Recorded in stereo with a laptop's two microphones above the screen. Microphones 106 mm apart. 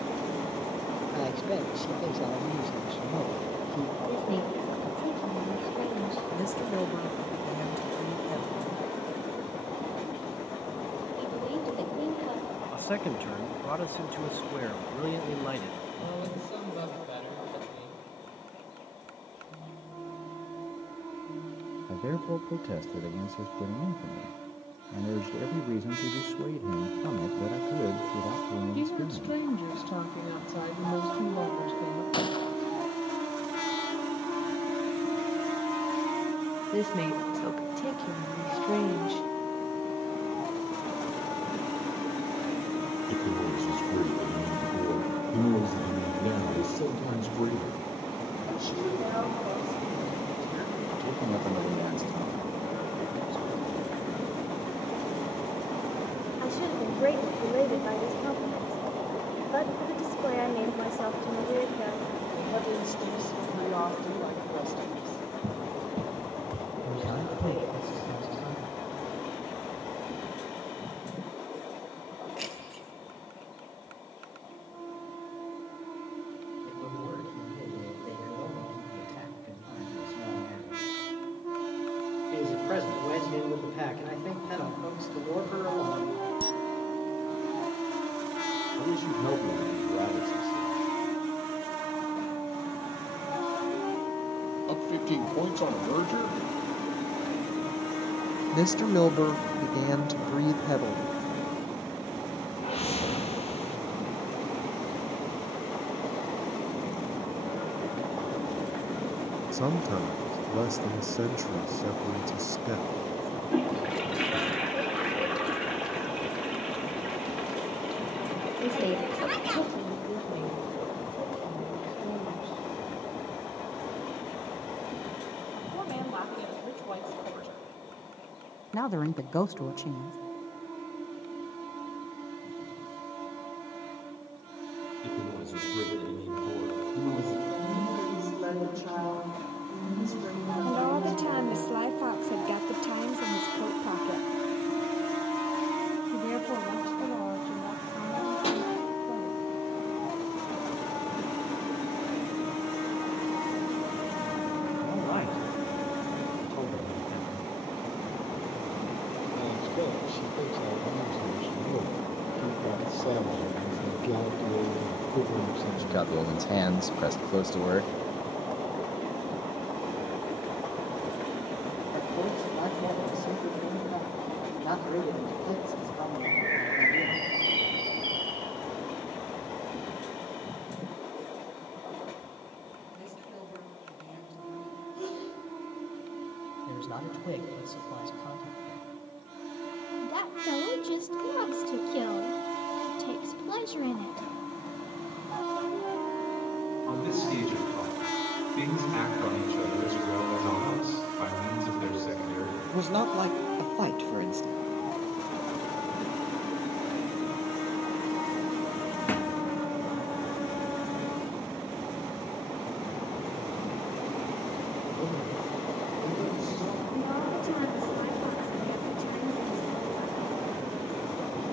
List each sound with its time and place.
1.1 s a man speaking: 5° left (ahead or behind), 1.0 m
4.1 s a woman speaking: 85° left, 4 m
6.3 s a woman speaking: 25° left (ahead or behind), 0.8 m
11.2 s a woman speaking: 60° left (ahead or behind), 5.5 m
12.7 s a man speaking: 20° left (ahead or behind), 0.7 m
16.0 s a man speaking: 75° left (ahead or behind), 4.5 m
19.3 s a phone buzzing: 20° right (ahead or behind), 10 m
21.9 s a man speaking: 30° right (ahead or behind), 0.6 m
28.8 s a woman speaking: 60° left (ahead or behind), 1.3 m
32.1 s a gunshot: 50° left (ahead or behind), 0.6 m
36.7 s a woman speaking: centre (ahead or behind), 1.1 m
43.1 s a man speaking: 75° left (ahead or behind), 2.5 m
48.5 s a woman speaking: 40° right (ahead or behind), 6 m
50.9 s a man speaking: 50° right (ahead or behind), 1.1 m
56.4 s a woman speaking: 25° left (ahead or behind), 4.5 m
62.4 s a woman speaking: 50° left (ahead or behind), 4.5 m
65.4 s a cupboard door: 60° right (ahead or behind), 0.7 m
66.8 s a man speaking: 55° left (ahead or behind), 6.5 m
72.4 s keys jangling: 5° right (ahead or behind), 5.5 m
76.6 s a man speaking: 25° right (ahead or behind), 5.5 m
82.3 s a man speaking: 10° left (ahead or behind), 3.5 m
86.4 s a camera shutter: 55° right (ahead or behind), 0.5 m
88.8 s a man speaking: 40° left (ahead or behind), 3 m
94.7 s a man speaking: 85° left, 1.3 m
98.5 s a woman speaking: 40° left (ahead or behind), 0.6 m
102.6 s a whoosh: 70° left (ahead or behind), 0.8 m
109.5 s a man speaking: 25° right (ahead or behind), 0.5 m
113.5 s a toilet flushing: 10° right (ahead or behind), 1.9 m
118.6 s a woman speaking: 25° left (ahead or behind), 2 m
120.1 s a woman speaking: 55° left (ahead or behind), 4.5 m
125.5 s a woman speaking: 70° left (ahead or behind), 5.5 m
128.7 s a woman speaking: 30° left (ahead or behind), 0.6 m
135.0 s a man speaking: 75° left (ahead or behind), 9.5 m
137.5 s a woman speaking: 30° right (ahead or behind), 5.5 m
140.6 s a woman speaking: 60° right (ahead or behind), 0.7 m
146.1 s a woman speaking: 10° left (ahead or behind), 2 m
148.4 s a pop: 75° left (ahead or behind), 4.5 m
154.8 s a man speaking: 75° left (ahead or behind), 2.0 m
159.4 s a man speaking: 80° left, 3 m
165.8 s a man speaking: 40° left (ahead or behind), 0.8 m
171.9 s a man speaking: 75° left (ahead or behind), 3.5 m
176.2 s a bird: 50° left (ahead or behind), 4 m
182.9 s a woman speaking: 10° right (ahead or behind), 6 m
184.9 s a sneeze: 55° left (ahead or behind), 8.5 m
186.7 s a man speaking: 55° left (ahead or behind), 4.5 m
190.0 s a woman speaking: 55° left (ahead or behind), 1.6 m
196.9 s a man speaking: 20° right (ahead or behind), 8.5 m
202.7 s a man speaking: 80° right, 1.0 m
209.1 s a thud: 20° left (ahead or behind), 0.8 m
214.9 s a man speaking: 35° left (ahead or behind), 4 m
216.9 s a woman speaking: 45° left (ahead or behind), 9 m